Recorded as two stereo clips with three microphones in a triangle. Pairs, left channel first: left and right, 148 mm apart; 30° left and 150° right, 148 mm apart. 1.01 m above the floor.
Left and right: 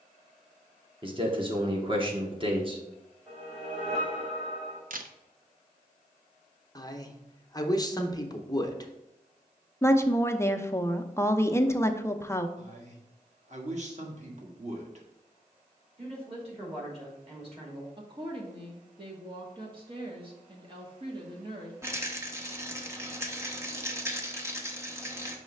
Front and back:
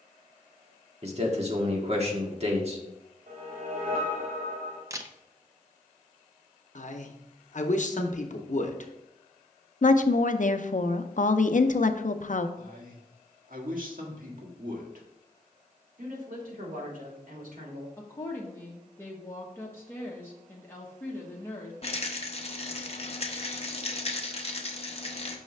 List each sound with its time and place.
1.0 s a man speaking: 130° right, 1.2 m
3.3 s a whoosh: 145° right, 2.5 m
4.9 s a camera shutter: 80° right, 0.6 m
6.8 s a man speaking: 35° left, 0.8 m
9.8 s a woman speaking: 20° left, 0.5 m
12.6 s a man speaking: 130° right, 1.5 m
16.0 s a woman speaking: 135° right, 2.5 m
18.0 s a woman speaking: 45° right, 1.0 m
21.8 s a rattle: 20° right, 0.7 m